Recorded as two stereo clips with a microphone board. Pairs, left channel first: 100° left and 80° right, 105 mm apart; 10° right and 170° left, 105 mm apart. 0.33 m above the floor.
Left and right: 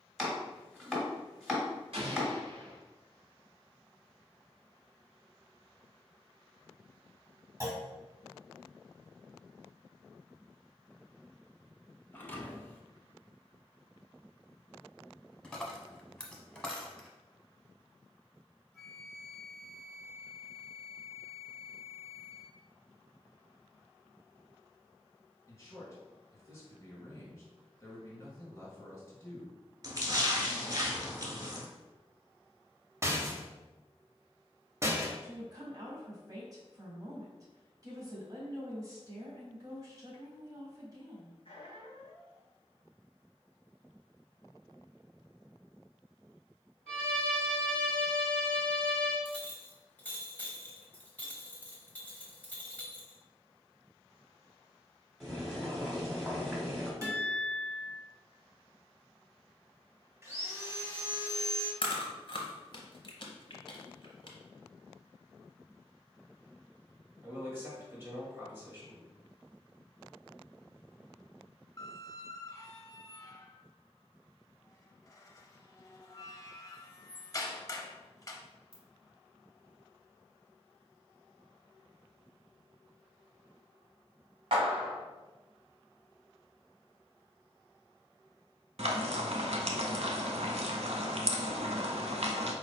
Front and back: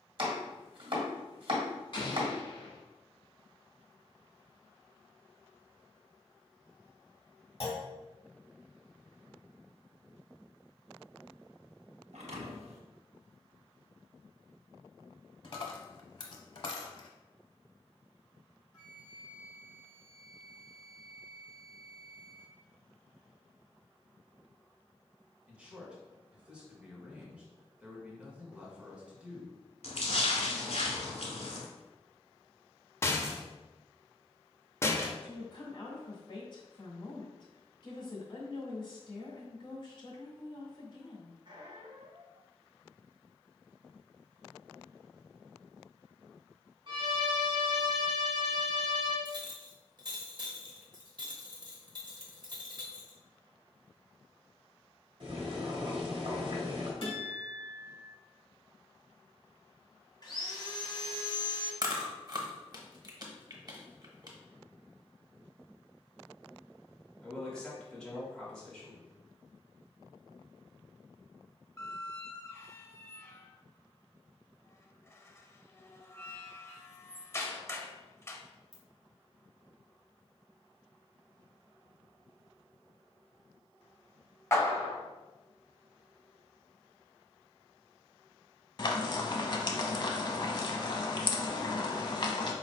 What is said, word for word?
In short, if this could be arranged, there would be nothing left for us to do. To come out of her fate for a moment, give us an unknowing stare, and go shudderingly off again. I will accept the general proposition.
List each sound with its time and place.
0.2 s chopping: 165° right, 1.6 m
1.9 s an explosion: 50° right, 1.2 m
7.6 s a clunk: 20° right, 1.0 m
12.1 s a thud: 170° left, 0.6 m
15.4 s a dropped coin: 20° left, 0.8 m
18.7 s a flute: 15° left, 1.0 m
25.5 s a man speaking: 110° left, 1.4 m
29.8 s a splash: 25° right, 1.0 m
33.0 s a rattle: 55° right, 0.6 m
35.2 s a woman speaking: 40° right, 1.3 m
41.5 s a squeak: 135° left, 1.3 m
46.9 s a violin: straight behind, 1.8 m
49.2 s a clink: 170° left, 0.9 m
55.2 s boiling: 175° right, 1.4 m
57.0 s a guitar: 30° right, 1.7 m
60.2 s sawing: 30° right, 0.8 m
61.8 s chewing: 125° left, 0.8 m
67.2 s a man speaking: 85° right, 1.4 m
71.8 s a squeak: 45° left, 0.6 m
78.7 s a ringtone: 50° right, 1.8 m
84.5 s a clap: 75° right, 1.5 m
88.8 s frying: 60° right, 0.6 m